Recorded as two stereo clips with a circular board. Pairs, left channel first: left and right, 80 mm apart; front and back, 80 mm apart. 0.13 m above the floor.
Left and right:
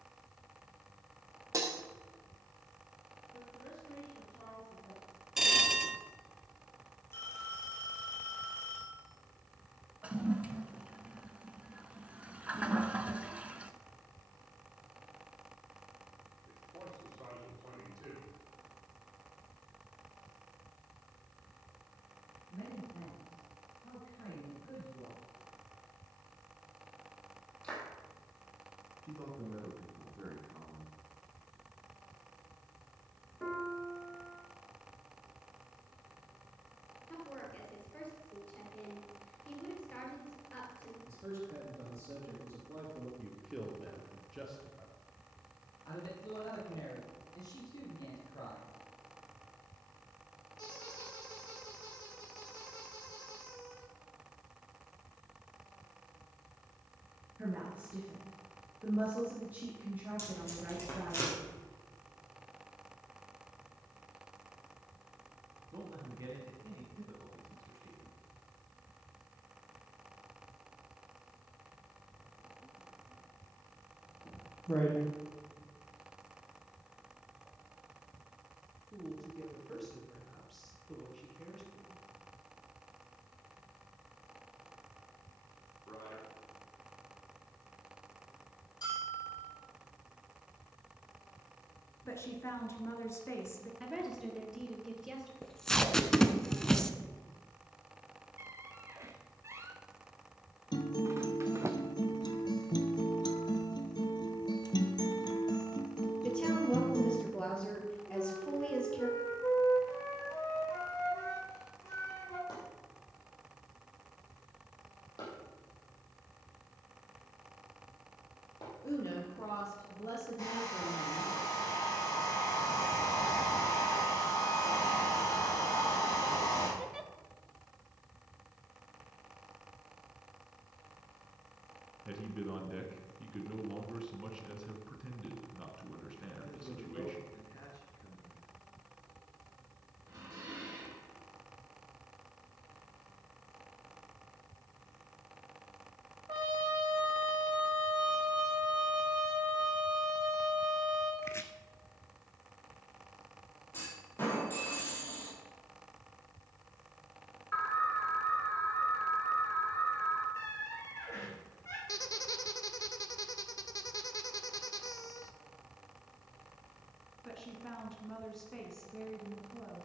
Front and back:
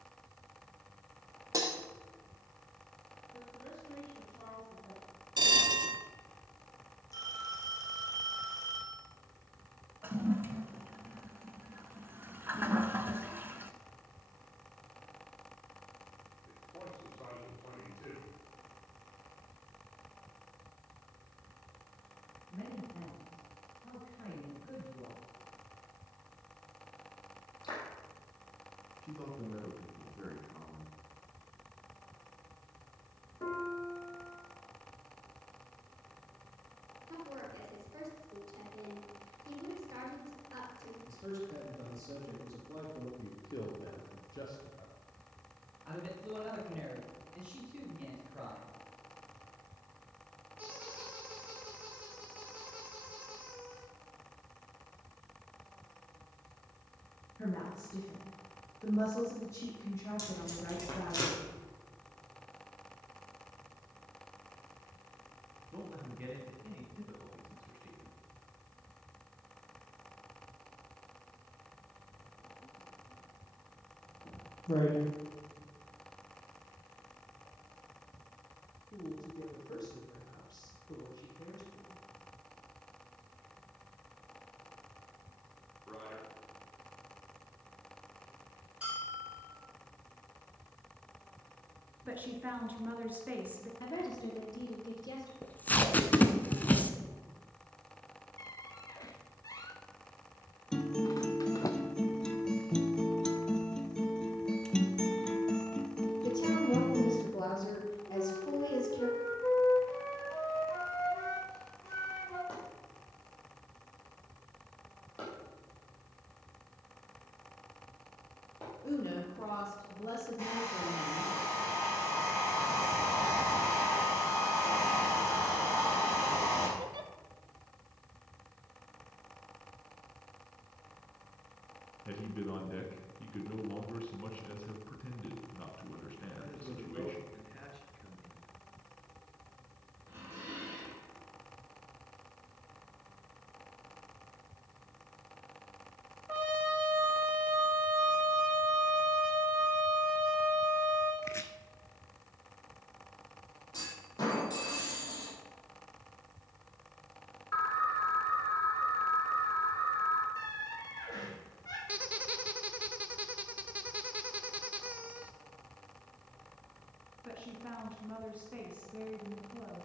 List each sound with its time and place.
1.5 s breaking glass: 135° right, 1.9 m
3.3 s a woman speaking: 65° left, 4 m
5.4 s a bell: 175° right, 0.9 m
7.1 s a phone ringing: 35° left, 1.9 m
10.0 s a toilet flushing: 145° right, 0.6 m
16.5 s a man speaking: 55° right, 4.5 m
22.5 s a man speaking: 70° left, 5.5 m
27.6 s a clap: 15° left, 3.5 m
29.0 s a man speaking: 100° right, 1.7 m
33.4 s a piano: 10° left, 2.5 m
37.1 s a woman speaking: 155° left, 3 m
41.0 s a man speaking: 130° right, 4 m
43.2 s a man speaking: 5° right, 2 m
45.9 s a man speaking: 105° left, 3.5 m
50.6 s a squeak: 110° left, 5 m
57.4 s a woman speaking: 35° right, 2.5 m
60.2 s tape being pulled: 35° left, 3.5 m
65.7 s a man speaking: 115° right, 3 m
72.1 s writing: 25° left, 1.9 m
78.9 s a woman speaking: straight ahead, 3 m
85.9 s a man speaking: 85° left, 1.6 m
88.8 s a bell: 105° left, 4 m
92.0 s a woman speaking: 120° left, 1.6 m
93.8 s a woman speaking: 10° right, 2.5 m
95.4 s tape being pulled: 15° left, 0.7 m
98.4 s a squeak: 40° right, 0.9 m
100.7 s a guitar: 80° left, 0.9 m
106.2 s a woman speaking: 10° left, 2.5 m
108.1 s a flute: 45° left, 6 m
112.5 s chopping: 70° left, 5 m
118.8 s a woman speaking: 45° left, 3 m
120.4 s a hair dryer: 55° left, 6 m
126.8 s a giggle: 175° right, 0.6 m
132.1 s a man speaking: 30° right, 1.3 m
136.4 s a man speaking: 85° left, 1.8 m
140.1 s dishes clattering: 125° right, 4 m
146.3 s a trumpet: 115° right, 3 m
151.2 s chopping: 40° left, 0.7 m
153.7 s a clunk: 35° left, 4.5 m
157.5 s an alarm: 30° left, 1.9 m
160.4 s a squeak: 35° left, 3 m
161.9 s a squeak: 115° left, 0.7 m
167.2 s a woman speaking: 165° left, 1.4 m